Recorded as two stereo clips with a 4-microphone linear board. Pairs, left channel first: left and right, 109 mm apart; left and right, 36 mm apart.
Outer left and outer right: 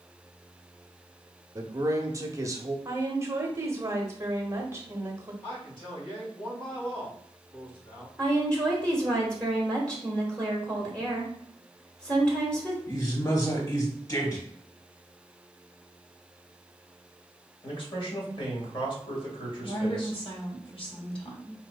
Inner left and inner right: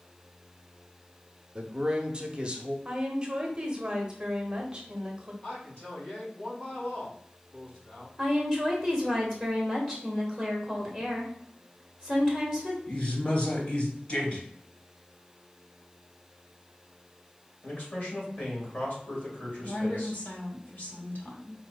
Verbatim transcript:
The groom took his horse. I enjoyed these rides very much in the Cl- I can tell you ain't one mile off. I enjoyed these rides very much in the clear, cold air. Sometimes with... His mother is dead. An expression of pain crossed Bertha Kircher's face. Margaret was silent for some time.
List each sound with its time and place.
1.6 s a man speaking: 30° right (ahead or behind), 0.7 m
2.9 s a woman speaking: 25° right (ahead or behind), 1.1 m
5.4 s a man speaking: 50° left (ahead or behind), 2.5 m
8.2 s a woman speaking: 10° left (ahead or behind), 1.4 m
12.9 s a man speaking: 35° left (ahead or behind), 2 m
17.6 s a man speaking: 50° left (ahead or behind), 1.9 m
19.6 s a woman speaking: 55° left (ahead or behind), 1.7 m